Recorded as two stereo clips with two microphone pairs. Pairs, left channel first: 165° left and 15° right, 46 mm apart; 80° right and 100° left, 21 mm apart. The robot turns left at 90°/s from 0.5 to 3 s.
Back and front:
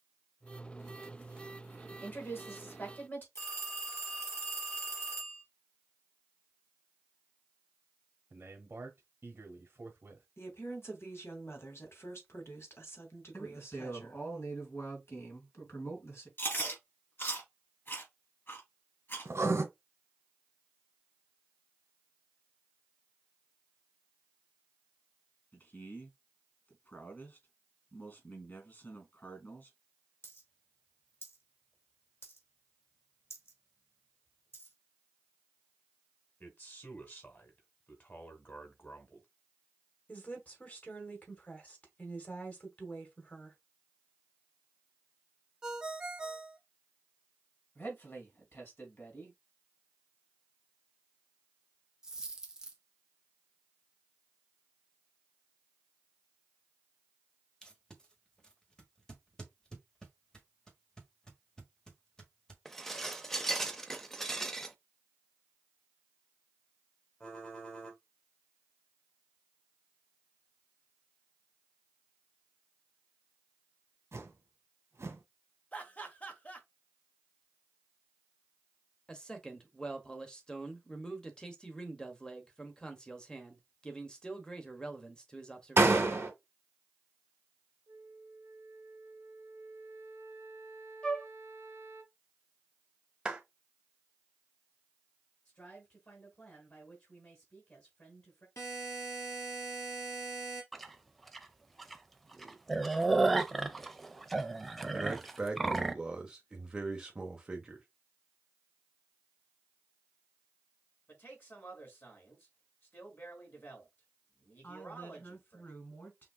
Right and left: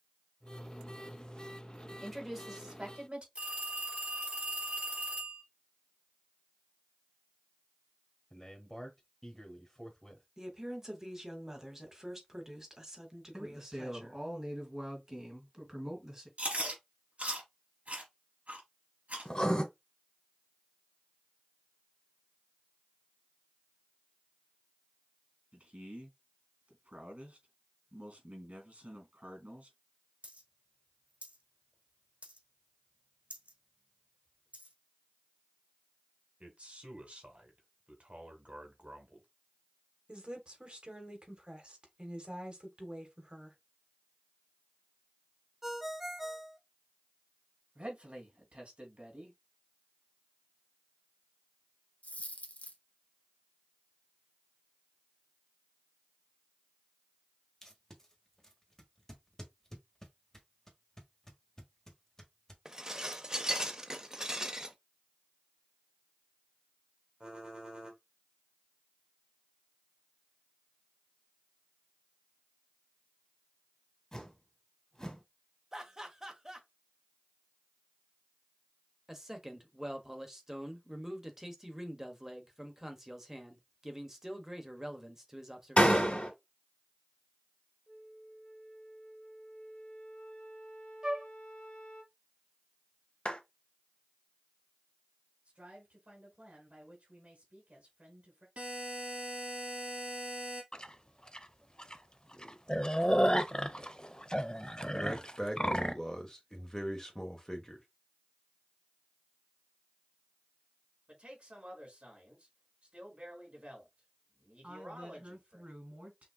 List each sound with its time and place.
2.0 s a woman speaking: 145° right, 2.5 m; by 3.2 s 125° left, 2.5 m
3.4 s a phone ringing: 135° left, 3 m
8.3 s a man speaking: 20° right, 1.4 m
10.4 s a woman speaking: 170° left, 2.0 m
13.3 s a man speaking: 165° left, 2.5 m
16.4 s chewing: 120° left, 3 m
19.2 s writing: 35° right, 1.5 m
25.5 s a man speaking: 115° left, 3 m
30.2 s a dropped coin: 130° left, 3.5 m
36.4 s a man speaking: 120° left, 2 m
40.1 s a woman speaking: 125° left, 1.9 m
45.6 s a ringtone: 30° left, 0.7 m
47.8 s a man speaking: 125° left, 3 m
52.0 s a dropped coin: 95° right, 1.1 m
57.6 s tape being pulled: 135° right, 1.6 m
62.6 s dishes clattering: 100° left, 0.6 m
67.2 s typing on a keyboard: 115° left, 1.8 m
74.1 s a whoosh: 25° right, 1.5 m
75.7 s laughter: 155° left, 1.3 m
79.1 s a man speaking: 145° left, 1.1 m
85.8 s a door slam: 55° right, 2 m
87.9 s a flute: 45° right, 2.0 m
91.0 s a flute: 125° left, 0.6 m
93.2 s a clap: 90° right, 1.2 m
95.5 s a man speaking: 120° left, 2 m
98.6 s a buzzer: 140° left, 2.5 m
100.7 s chewing: 115° right, 0.6 m
104.9 s a man speaking: 80° right, 1.2 m
111.1 s a man speaking: 130° left, 3.5 m
114.6 s a woman speaking: 120° left, 3.5 m